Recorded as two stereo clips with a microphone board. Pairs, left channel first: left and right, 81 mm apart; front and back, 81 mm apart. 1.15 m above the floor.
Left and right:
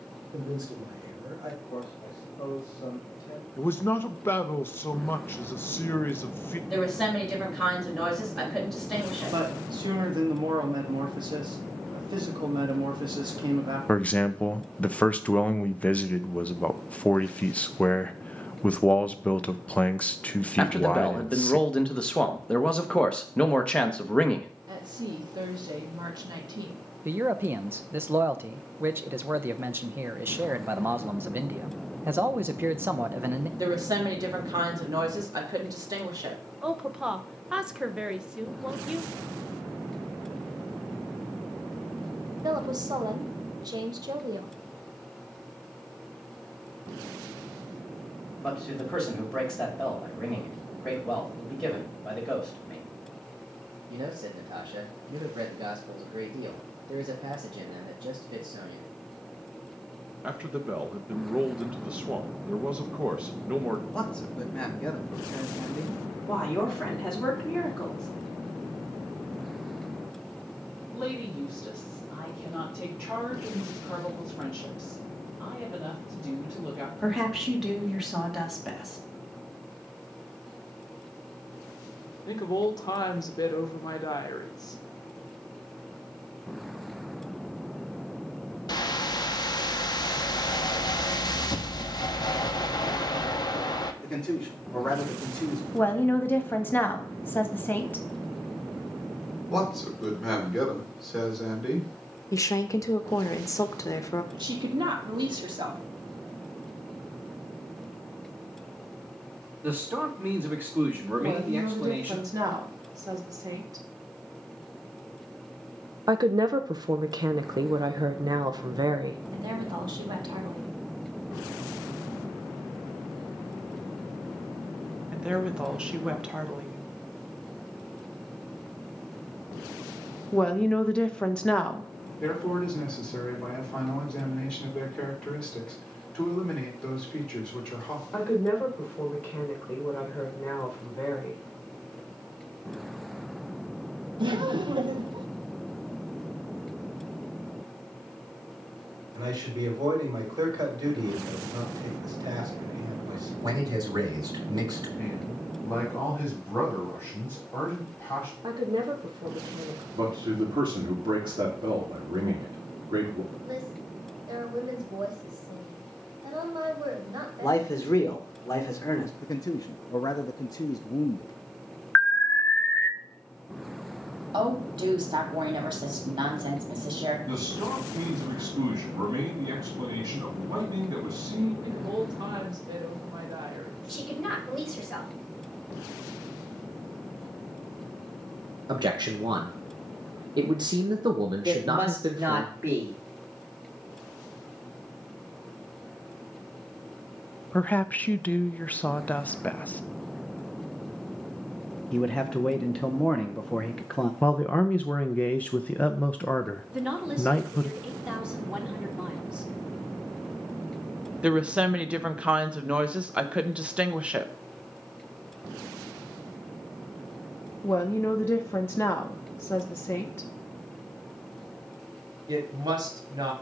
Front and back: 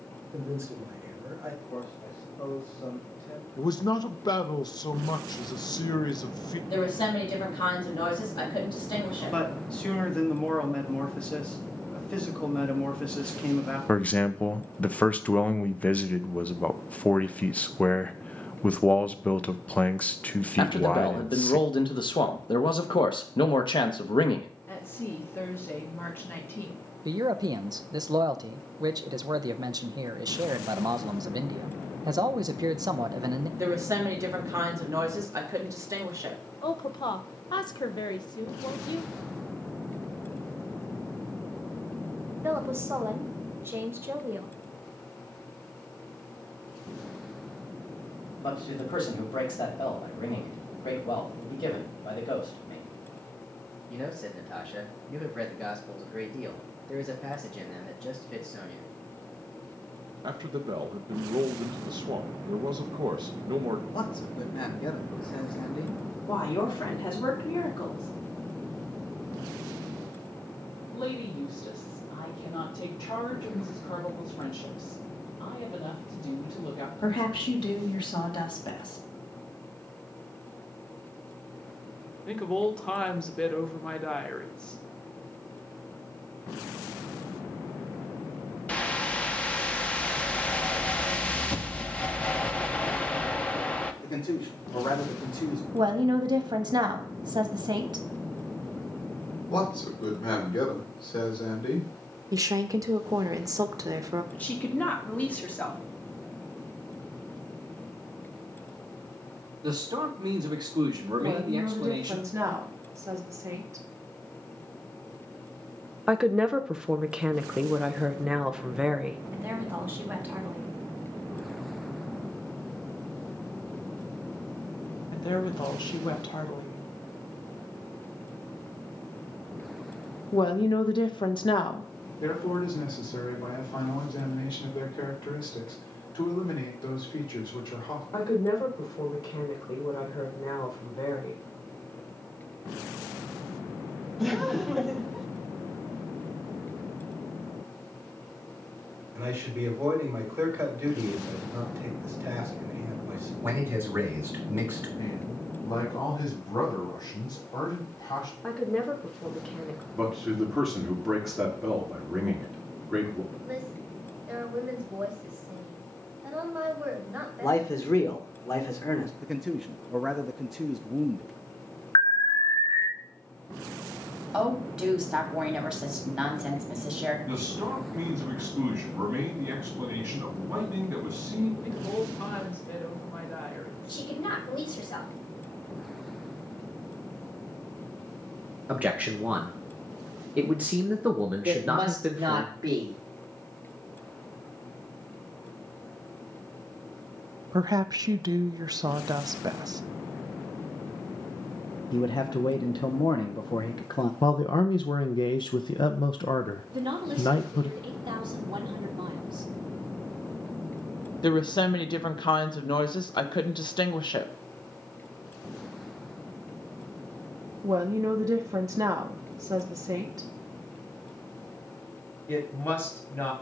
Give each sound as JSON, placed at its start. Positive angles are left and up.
{"t": 0.3, "sound": "a man speaking", "azimuth_deg": -120, "distance_m": 2.0}
{"t": 1.6, "sound": "a man speaking", "azimuth_deg": 50, "distance_m": 1.6}
{"t": 3.6, "sound": "a man speaking", "azimuth_deg": 30, "distance_m": 0.8}
{"t": 6.7, "sound": "a woman speaking", "azimuth_deg": 5, "distance_m": 4.5}
{"t": 9.3, "sound": "a man speaking", "azimuth_deg": -75, "distance_m": 2.0}
{"t": 13.9, "sound": "a man speaking", "azimuth_deg": 45, "distance_m": 0.5}
{"t": 20.6, "sound": "a man speaking", "azimuth_deg": 15, "distance_m": 1.0}
{"t": 24.7, "sound": "a woman speaking", "azimuth_deg": -60, "distance_m": 1.7}
{"t": 27.1, "sound": "a man speaking", "azimuth_deg": -150, "distance_m": 0.6}
{"t": 33.6, "sound": "a woman speaking", "azimuth_deg": -130, "distance_m": 1.7}
{"t": 36.6, "sound": "a woman speaking", "azimuth_deg": -10, "distance_m": 0.8}
{"t": 42.4, "sound": "a woman speaking", "azimuth_deg": -120, "distance_m": 1.2}
{"t": 48.4, "sound": "a man speaking", "azimuth_deg": 10, "distance_m": 4.0}
{"t": 53.9, "sound": "a man speaking", "azimuth_deg": -80, "distance_m": 1.7}
{"t": 60.2, "sound": "a man speaking", "azimuth_deg": -165, "distance_m": 0.8}
{"t": 63.9, "sound": "a man speaking", "azimuth_deg": 15, "distance_m": 1.7}
{"t": 66.3, "sound": "a woman speaking", "azimuth_deg": 10, "distance_m": 4.0}
{"t": 70.9, "sound": "a woman speaking", "azimuth_deg": -5, "distance_m": 3.0}
{"t": 77.0, "sound": "a woman speaking", "azimuth_deg": 0, "distance_m": 2.5}
{"t": 82.3, "sound": "a woman speaking", "azimuth_deg": 75, "distance_m": 1.0}
{"t": 88.7, "sound": "a whoosh", "azimuth_deg": 75, "distance_m": 0.7}
{"t": 94.0, "sound": "a man speaking", "azimuth_deg": 15, "distance_m": 3.5}
{"t": 95.7, "sound": "a woman speaking", "azimuth_deg": 155, "distance_m": 1.3}
{"t": 99.5, "sound": "a man speaking", "azimuth_deg": 0, "distance_m": 3.0}
{"t": 102.3, "sound": "a woman speaking", "azimuth_deg": 140, "distance_m": 0.9}
{"t": 104.3, "sound": "a woman speaking", "azimuth_deg": -70, "distance_m": 1.9}
{"t": 109.6, "sound": "a man speaking", "azimuth_deg": -155, "distance_m": 2.0}
{"t": 111.2, "sound": "a woman speaking", "azimuth_deg": -130, "distance_m": 2.0}
{"t": 116.1, "sound": "a woman speaking", "azimuth_deg": -100, "distance_m": 0.8}
{"t": 119.3, "sound": "a woman speaking", "azimuth_deg": -115, "distance_m": 2.0}
{"t": 125.1, "sound": "a woman speaking", "azimuth_deg": -10, "distance_m": 1.3}
{"t": 130.3, "sound": "a woman speaking", "azimuth_deg": 15, "distance_m": 0.9}
{"t": 132.2, "sound": "a man speaking", "azimuth_deg": 15, "distance_m": 3.5}
{"t": 138.1, "sound": "a woman speaking", "azimuth_deg": 20, "distance_m": 3.5}
{"t": 144.2, "sound": "laughter", "azimuth_deg": -90, "distance_m": 0.9}
{"t": 149.2, "sound": "a man speaking", "azimuth_deg": -120, "distance_m": 3.5}
{"t": 153.4, "sound": "a man speaking", "azimuth_deg": -115, "distance_m": 3.5}
{"t": 155.0, "sound": "a man speaking", "azimuth_deg": 25, "distance_m": 3.5}
{"t": 158.4, "sound": "a woman speaking", "azimuth_deg": -75, "distance_m": 1.5}
{"t": 159.9, "sound": "a man speaking", "azimuth_deg": -100, "distance_m": 2.5}
{"t": 163.3, "sound": "a woman speaking", "azimuth_deg": -105, "distance_m": 3.0}
{"t": 167.4, "sound": "a man speaking", "azimuth_deg": 45, "distance_m": 1.5}
{"t": 169.2, "sound": "a man speaking", "azimuth_deg": 95, "distance_m": 0.5}
{"t": 171.9, "sound": "an alarm", "azimuth_deg": 25, "distance_m": 0.7}
{"t": 174.3, "sound": "a woman speaking", "azimuth_deg": -100, "distance_m": 2.5}
{"t": 177.3, "sound": "a man speaking", "azimuth_deg": -110, "distance_m": 3.0}
{"t": 181.6, "sound": "a woman speaking", "azimuth_deg": -60, "distance_m": 2.0}
{"t": 183.8, "sound": "a woman speaking", "azimuth_deg": 5, "distance_m": 4.0}
{"t": 188.7, "sound": "a man speaking", "azimuth_deg": -110, "distance_m": 1.0}
{"t": 191.4, "sound": "a woman speaking", "azimuth_deg": -145, "distance_m": 2.5}
{"t": 197.5, "sound": "a woman speaking", "azimuth_deg": 155, "distance_m": 0.5}
{"t": 201.9, "sound": "a man speaking", "azimuth_deg": 10, "distance_m": 0.6}
{"t": 204.2, "sound": "a man speaking", "azimuth_deg": 20, "distance_m": 0.5}
{"t": 206.7, "sound": "a woman speaking", "azimuth_deg": -170, "distance_m": 1.9}
{"t": 211.2, "sound": "a woman speaking", "azimuth_deg": -15, "distance_m": 0.8}
{"t": 217.6, "sound": "a woman speaking", "azimuth_deg": 145, "distance_m": 0.7}
{"t": 222.3, "sound": "a woman speaking", "azimuth_deg": -60, "distance_m": 2.5}